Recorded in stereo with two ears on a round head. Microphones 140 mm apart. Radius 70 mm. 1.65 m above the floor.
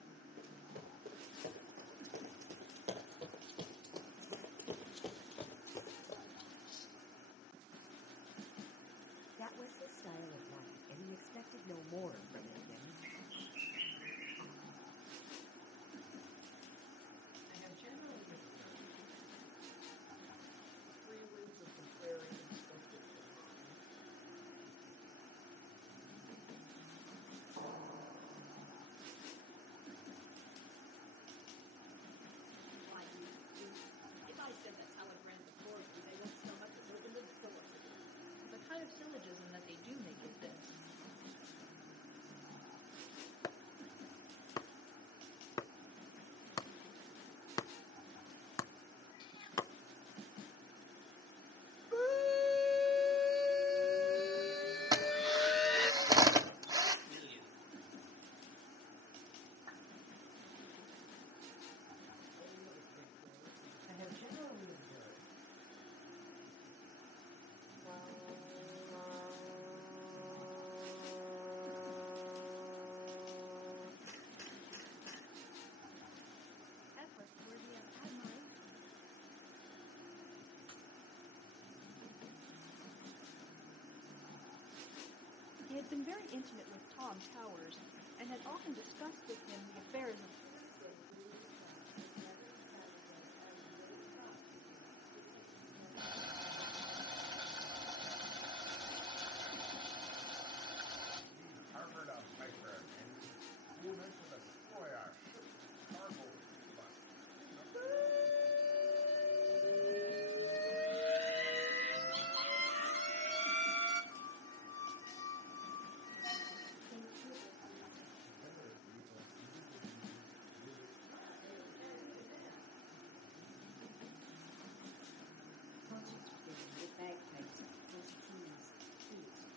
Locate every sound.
0.4 s running footsteps: 60° right (ahead or behind), 4 m; by 6.5 s 30° left (ahead or behind), 2 m
6.6 s cutlery clinking: 30° left (ahead or behind), 3.5 m
9.4 s a woman speaking: 15° left (ahead or behind), 1.3 m
13.0 s a bird: 75° right (ahead or behind), 7 m
17.5 s a man speaking: 90° right, 8 m
20.9 s a woman speaking: 10° right (ahead or behind), 5.5 m
27.6 s an explosion: 50° right (ahead or behind), 2.5 m
32.9 s a woman speaking: 45° right (ahead or behind), 3 m
38.4 s a woman speaking: 5° right (ahead or behind), 2.5 m
43.4 s chopping: 20° left (ahead or behind), 0.6 m
49.1 s a cat meowing: 35° left (ahead or behind), 2 m
51.9 s a scream: 5° left (ahead or behind), 2.5 m
54.9 s a drill: 25° right (ahead or behind), 1.3 m
57.1 s a man speaking: 75° right (ahead or behind), 3.5 m
59.7 s a clap: 30° right (ahead or behind), 3.5 m
62.3 s a man speaking: 75° right (ahead or behind), 9.5 m
63.9 s a man speaking: 50° right (ahead or behind), 7 m
67.8 s a trumpet: 15° right (ahead or behind), 3.5 m
74.0 s a gunshot: 20° right (ahead or behind), 5.5 m
77.0 s a woman speaking: 10° right (ahead or behind), 3 m
80.7 s breaking glass: 35° right (ahead or behind), 6 m
85.7 s a woman speaking: 5° right (ahead or behind), 1.5 m
90.4 s a woman speaking: 50° right (ahead or behind), 6.5 m
96.0 s boiling: 30° right (ahead or behind), 4.5 m
101.3 s a man speaking: 20° right (ahead or behind), 7.5 m
107.7 s a scream: 45° right (ahead or behind), 5 m
114.1 s a squeak: 20° left (ahead or behind), 0.8 m
116.8 s a woman speaking: 40° right (ahead or behind), 4.5 m
118.2 s a man speaking: 60° right (ahead or behind), 4.5 m
121.1 s a man speaking: 85° right, 6.5 m
125.8 s a woman speaking: 65° right (ahead or behind), 3.5 m